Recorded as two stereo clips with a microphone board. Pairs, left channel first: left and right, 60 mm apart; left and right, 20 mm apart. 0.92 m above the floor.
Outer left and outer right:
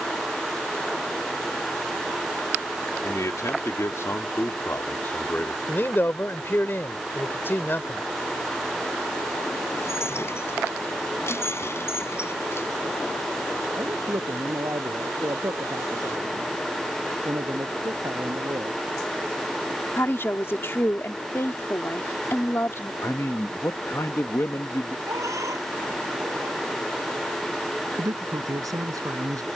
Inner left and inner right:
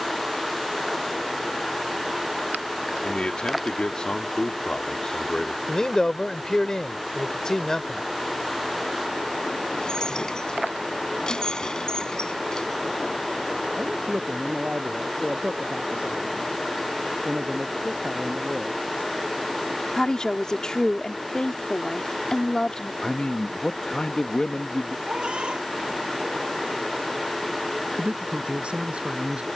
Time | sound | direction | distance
3.0 | a man speaking | 65° left (ahead or behind) | ?
5.7 | a man speaking | 40° left (ahead or behind) | ?
9.8 | dishes clattering | 50° left (ahead or behind) | ?
13.8 | a man speaking | 70° right (ahead or behind) | ?
20.0 | a woman speaking | 45° left (ahead or behind) | ?
23.0 | a man speaking | 60° left (ahead or behind) | ?
25.1 | a cat meowing | 65° right (ahead or behind) | ?
28.0 | a man speaking | 85° right | ?